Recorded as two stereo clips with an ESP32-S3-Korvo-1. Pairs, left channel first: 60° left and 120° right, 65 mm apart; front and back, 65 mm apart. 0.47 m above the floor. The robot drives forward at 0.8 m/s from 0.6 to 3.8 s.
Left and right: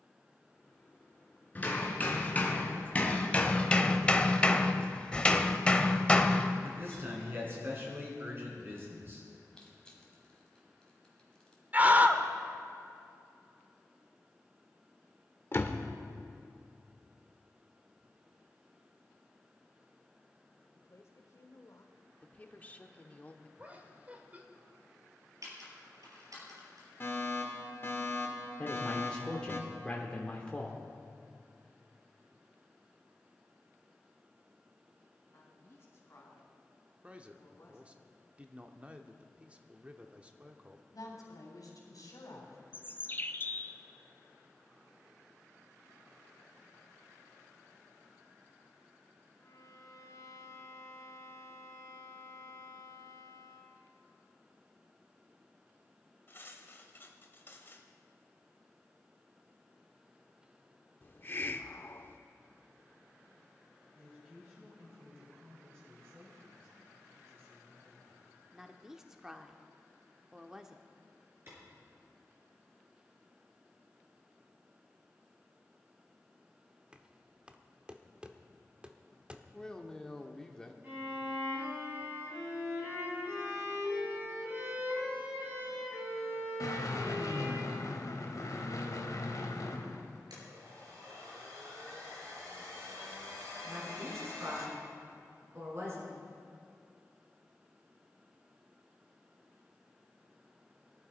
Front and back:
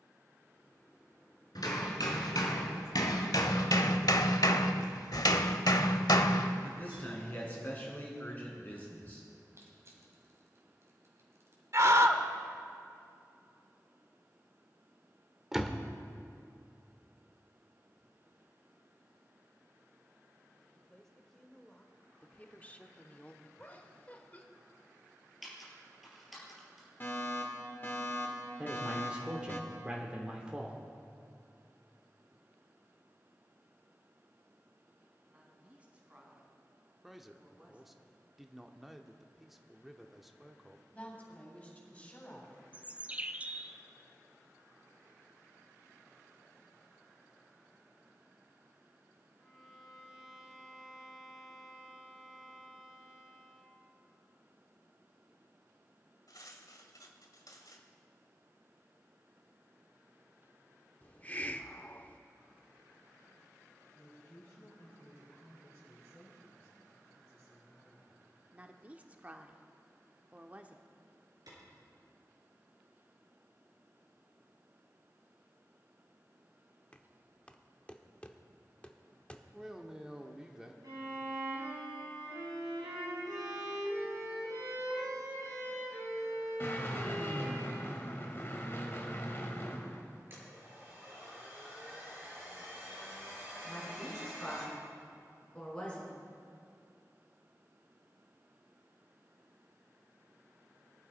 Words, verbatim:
But this time he had specially urgent business. Place the key in the lock. The paper shook in the old... That is my misfortune, rather than my fault. Not the least spry. Fraser, of course, did not know that the peaceful river they spoke of... That's what I wished was sure of. Educational and future composting safeties, Missus Miller. Not a beast spry. Or was it? Well, now, leave that. Not a beast spry. Or was it?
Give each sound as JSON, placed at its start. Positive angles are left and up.
{"t": 1.6, "sound": "hammering", "azimuth_deg": -5, "distance_m": 2.5}
{"t": 6.6, "sound": "a man speaking", "azimuth_deg": -65, "distance_m": 4.5}
{"t": 9.6, "sound": "crushing", "azimuth_deg": 135, "distance_m": 2.5}
{"t": 11.7, "sound": "a scream", "azimuth_deg": -175, "distance_m": 1.0}
{"t": 15.5, "sound": "a door slam", "azimuth_deg": 100, "distance_m": 1.0}
{"t": 20.8, "sound": "a woman speaking", "azimuth_deg": 80, "distance_m": 1.2}
{"t": 22.2, "sound": "a woman speaking", "azimuth_deg": 35, "distance_m": 0.9}
{"t": 23.6, "sound": "laughter", "azimuth_deg": -60, "distance_m": 1.6}
{"t": 25.4, "sound": "typing on a keyboard", "azimuth_deg": -90, "distance_m": 4.0}
{"t": 27.0, "sound": "a fire alarm", "azimuth_deg": 35, "distance_m": 2.0}
{"t": 28.6, "sound": "a man speaking", "azimuth_deg": 120, "distance_m": 1.4}
{"t": 35.3, "sound": "a woman speaking", "azimuth_deg": 110, "distance_m": 3.5}
{"t": 37.0, "sound": "a man speaking", "azimuth_deg": -100, "distance_m": 0.8}
{"t": 40.9, "sound": "a woman speaking", "azimuth_deg": 65, "distance_m": 3.5}
{"t": 42.7, "sound": "a bird", "azimuth_deg": 115, "distance_m": 0.6}
{"t": 49.4, "sound": "a violin", "azimuth_deg": 90, "distance_m": 3.0}
{"t": 56.3, "sound": "cutlery clinking", "azimuth_deg": 10, "distance_m": 1.5}
{"t": 61.0, "sound": "a hiss", "azimuth_deg": 45, "distance_m": 0.6}
{"t": 64.0, "sound": "a woman speaking", "azimuth_deg": -60, "distance_m": 4.5}
{"t": 68.5, "sound": "a woman speaking", "azimuth_deg": 170, "distance_m": 0.7}
{"t": 71.5, "sound": "a clap", "azimuth_deg": -170, "distance_m": 5.5}
{"t": 76.9, "sound": "knocking", "azimuth_deg": -60, "distance_m": 0.7}
{"t": 79.5, "sound": "a man speaking", "azimuth_deg": 125, "distance_m": 1.0}
{"t": 80.8, "sound": "a violin", "azimuth_deg": -175, "distance_m": 4.5}
{"t": 86.6, "sound": "a drill", "azimuth_deg": 50, "distance_m": 1.7}
{"t": 90.3, "sound": "a blender", "azimuth_deg": -125, "distance_m": 5.5}
{"t": 93.7, "sound": "a woman speaking", "azimuth_deg": -75, "distance_m": 5.5}